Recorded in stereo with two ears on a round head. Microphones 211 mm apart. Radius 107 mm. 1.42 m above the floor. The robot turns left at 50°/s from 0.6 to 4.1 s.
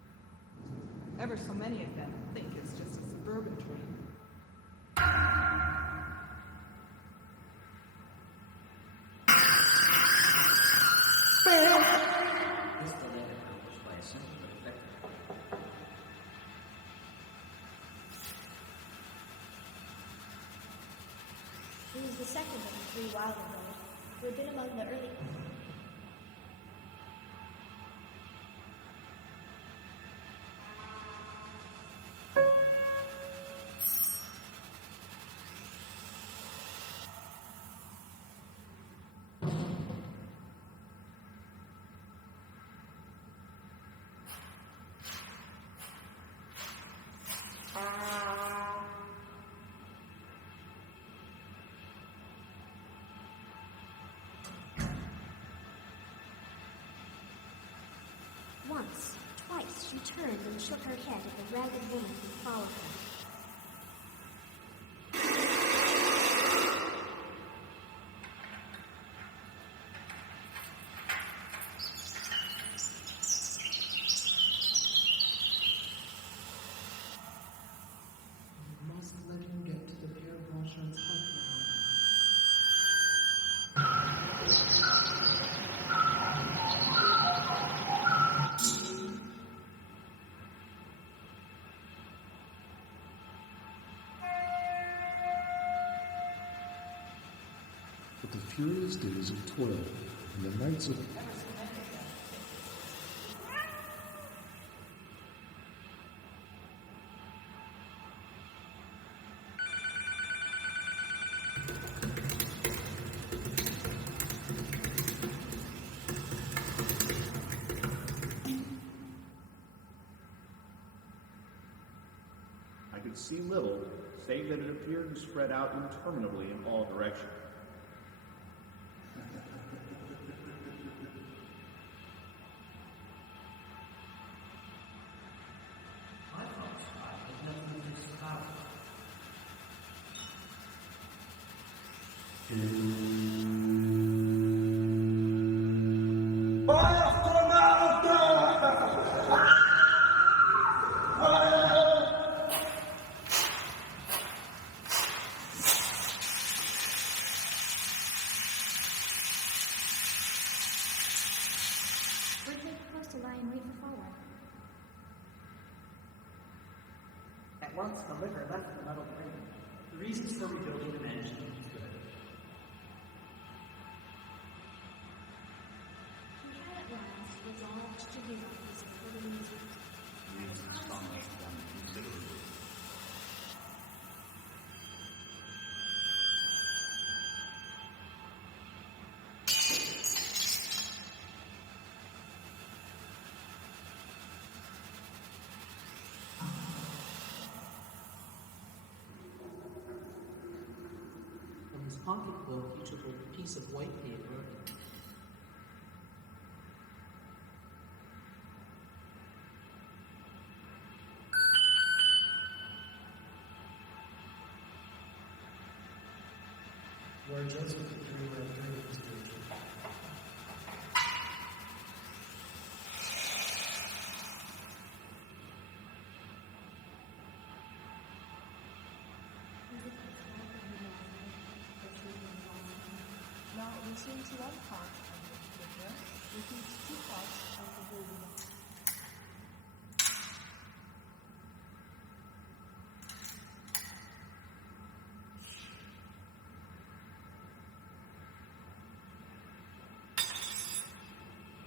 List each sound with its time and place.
1.2 s a woman speaking: 175° right, 0.6 m; by 4.0 s 45° left, 0.6 m
5.0 s a thud: 30° right (ahead or behind), 3 m
9.3 s a scream: 35° left (ahead or behind), 0.7 m
11.5 s singing: 15° left (ahead or behind), 0.5 m
12.8 s a man speaking: 55° left (ahead or behind), 1.2 m
15.0 s knocking: 5° left (ahead or behind), 1.0 m
18.1 s tearing paper: 35° left (ahead or behind), 4 m
21.9 s a woman speaking: 30° left (ahead or behind), 0.7 m
25.2 s an explosion: 10° left (ahead or behind), 0.6 m
30.6 s a trumpet: 65° left (ahead or behind), 4 m
32.4 s a piano: 60° right (ahead or behind), 0.6 m
33.8 s a doorbell: 30° left (ahead or behind), 3.5 m
39.4 s an explosion: 20° left (ahead or behind), 0.5 m
44.3 s footsteps: 40° left (ahead or behind), 2.5 m
47.7 s a trumpet: 15° right (ahead or behind), 0.6 m
54.4 s a door slam: 45° right (ahead or behind), 0.9 m
58.6 s a woman speaking: 75° left (ahead or behind), 0.7 m
65.1 s breathing: 45° right (ahead or behind), 2.5 m
68.2 s keys jangling: 20° right (ahead or behind), 1.0 m
71.8 s a bird: 15° right (ahead or behind), 1.0 m
78.6 s a woman speaking: 65° left (ahead or behind), 1.4 m
81.0 s a violin: 65° right (ahead or behind), 0.7 m
83.8 s a bird: 10° right (ahead or behind), 0.5 m
88.6 s a clunk: 55° right (ahead or behind), 2.5 m
94.2 s a flute: 45° left (ahead or behind), 1.0 m
98.2 s a man speaking: 40° left (ahead or behind), 0.6 m
101.1 s a woman speaking: 10° left (ahead or behind), 4 m
103.4 s a cat meowing: 10° left (ahead or behind), 0.6 m
109.6 s a phone ringing: 40° left (ahead or behind), 0.5 m
111.6 s typing on a keyboard: 35° right (ahead or behind), 1.1 m
118.5 s a snare drum: 30° left (ahead or behind), 1.2 m
122.9 s a man speaking: 55° right (ahead or behind), 0.5 m
129.0 s laughter: 50° left (ahead or behind), 4 m
136.3 s a man speaking: 70° left (ahead or behind), 4 m
140.1 s a clink: 20° left (ahead or behind), 0.8 m
142.5 s singing: 75° left (ahead or behind), 3 m
146.7 s a scream: 15° right (ahead or behind), 0.8 m
152.5 s footsteps: 5° right (ahead or behind), 1.7 m; by 156.1 s 15° right (ahead or behind), 3.5 m
156.2 s frying: 70° left (ahead or behind), 1.5 m
162.5 s a woman speaking: 45° right (ahead or behind), 0.5 m
167.6 s a man speaking: 10° left (ahead or behind), 1.4 m
169.9 s a man speaking: 55° left (ahead or behind), 3 m
176.4 s a woman speaking: 55° left (ahead or behind), 1.5 m
180.3 s a man speaking: 10° left (ahead or behind), 1.5 m
184.7 s a violin: 75° left (ahead or behind), 2 m
189.5 s breaking glass: 15° left (ahead or behind), 2.5 m
196.4 s a running tap: 15° left (ahead or behind), 3.5 m
201.7 s a woman speaking: 40° right (ahead or behind), 1.7 m
204.7 s cutlery clinking: 40° right (ahead or behind), 1.1 m
211.3 s an alarm: 30° right (ahead or behind), 3 m
217.2 s a man speaking: 20° right (ahead or behind), 2.5 m
219.5 s a squeak: 20° left (ahead or behind), 3.5 m
222.8 s sawing: 30° left (ahead or behind), 1.5 m
229.7 s a woman speaking: 40° left (ahead or behind), 2.5 m
233.5 s a woman speaking: 15° left (ahead or behind), 0.5 m
238.4 s a camera shutter: 25° left (ahead or behind), 1.1 m
245.4 s whispering: 65° left (ahead or behind), 4 m
250.2 s cutlery clinking: 60° right (ahead or behind), 1.0 m